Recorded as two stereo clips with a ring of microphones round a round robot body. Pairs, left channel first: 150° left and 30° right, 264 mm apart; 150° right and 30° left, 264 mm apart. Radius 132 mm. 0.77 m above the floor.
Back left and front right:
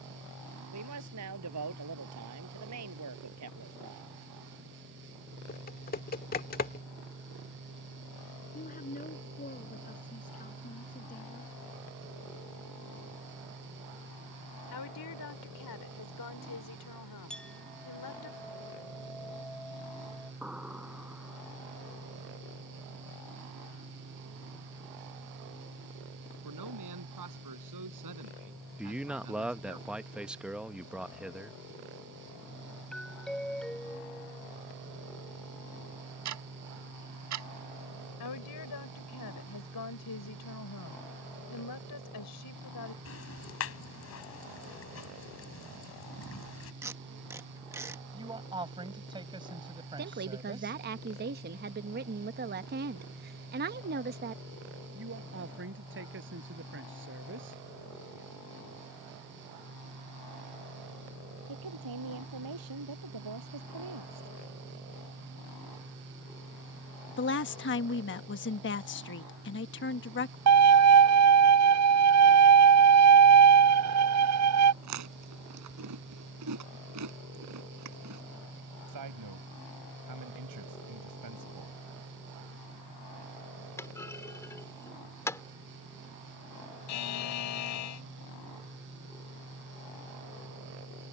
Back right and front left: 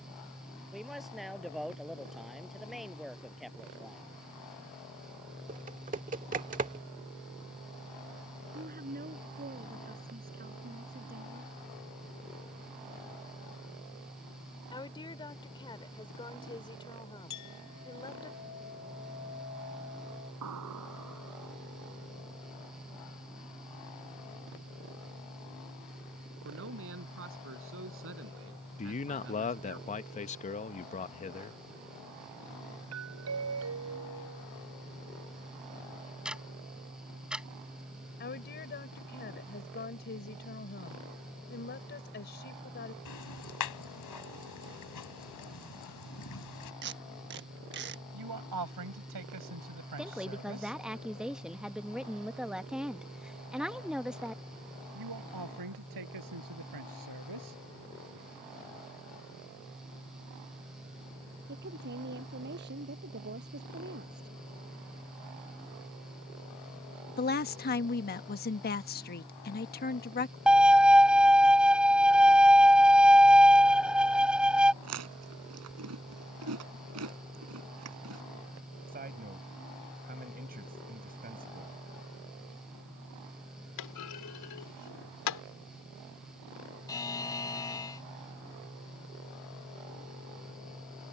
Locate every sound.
0.7 s a man speaking: 60° right
5.5 s typing on a keyboard: 90° left
8.5 s a woman speaking: 90° left
14.7 s a woman speaking: 135° left
17.3 s a clink: 125° right
20.4 s an explosion: 55° left
26.4 s a man speaking: 15° right
28.8 s a man speaking: 115° right
32.9 s a doorbell: 65° left
36.2 s ticking: 55° right
38.2 s a woman speaking: 155° left
43.0 s ticking: 170° right
46.8 s tape being pulled: 45° left
48.1 s a man speaking: 45° left
50.0 s a woman speaking: 55° right
55.0 s a man speaking: 20° left
61.5 s a woman speaking: 25° right
67.2 s a woman speaking: 170° left
70.5 s a violin: 55° right
74.8 s chewing: 5° right
78.9 s a man speaking: 30° right
83.8 s a clunk: 130° right
86.9 s a buzzer: 135° left